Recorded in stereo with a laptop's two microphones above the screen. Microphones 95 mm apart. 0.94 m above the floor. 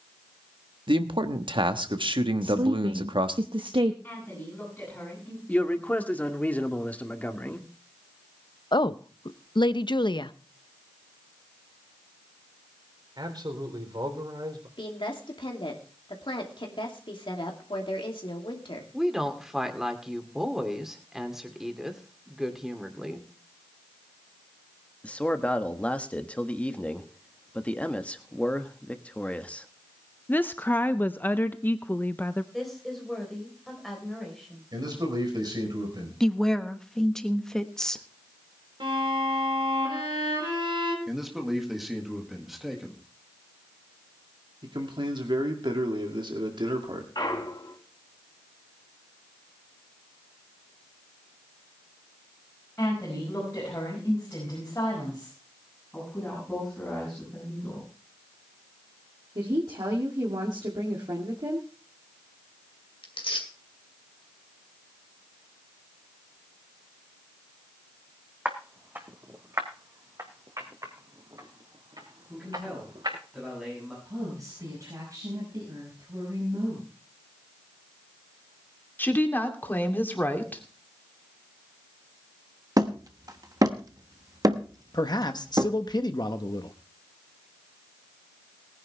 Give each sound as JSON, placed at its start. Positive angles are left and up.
{"t": 0.9, "sound": "a man speaking", "side_deg": -65, "distance_m": 1.2}
{"t": 2.4, "sound": "a woman speaking", "side_deg": -70, "distance_m": 1.0}
{"t": 4.0, "sound": "a woman speaking", "side_deg": 20, "distance_m": 8.5}
{"t": 5.5, "sound": "a man speaking", "side_deg": 20, "distance_m": 1.7}
{"t": 8.7, "sound": "a woman speaking", "side_deg": 60, "distance_m": 0.6}
{"t": 13.2, "sound": "a man speaking", "side_deg": -55, "distance_m": 3.5}
{"t": 14.8, "sound": "a woman speaking", "side_deg": 70, "distance_m": 2.5}
{"t": 18.9, "sound": "a woman speaking", "side_deg": -5, "distance_m": 2.5}
{"t": 25.0, "sound": "a man speaking", "side_deg": 15, "distance_m": 1.4}
{"t": 30.3, "sound": "a woman speaking", "side_deg": 20, "distance_m": 0.5}
{"t": 32.5, "sound": "a woman speaking", "side_deg": 0, "distance_m": 4.0}
{"t": 34.7, "sound": "a man speaking", "side_deg": -50, "distance_m": 4.0}
{"t": 36.2, "sound": "a woman speaking", "side_deg": 5, "distance_m": 1.3}
{"t": 38.8, "sound": "a violin", "side_deg": -65, "distance_m": 3.5}
{"t": 41.1, "sound": "a man speaking", "side_deg": -5, "distance_m": 1.8}
{"t": 44.6, "sound": "a man speaking", "side_deg": -60, "distance_m": 2.0}
{"t": 47.1, "sound": "a clunk", "side_deg": 50, "distance_m": 1.6}
{"t": 52.8, "sound": "a woman speaking", "side_deg": 30, "distance_m": 5.5}
{"t": 55.9, "sound": "a woman speaking", "side_deg": 10, "distance_m": 7.0}
{"t": 59.4, "sound": "a woman speaking", "side_deg": -60, "distance_m": 2.5}
{"t": 63.0, "sound": "tearing paper", "side_deg": 85, "distance_m": 2.5}
{"t": 68.5, "sound": "footsteps", "side_deg": -15, "distance_m": 2.0}
{"t": 72.3, "sound": "a man speaking", "side_deg": -5, "distance_m": 7.5}
{"t": 74.0, "sound": "a woman speaking", "side_deg": -40, "distance_m": 5.0}
{"t": 79.0, "sound": "a woman speaking", "side_deg": 20, "distance_m": 2.5}
{"t": 82.8, "sound": "hammering", "side_deg": -40, "distance_m": 1.2}
{"t": 84.9, "sound": "a man speaking", "side_deg": 50, "distance_m": 1.0}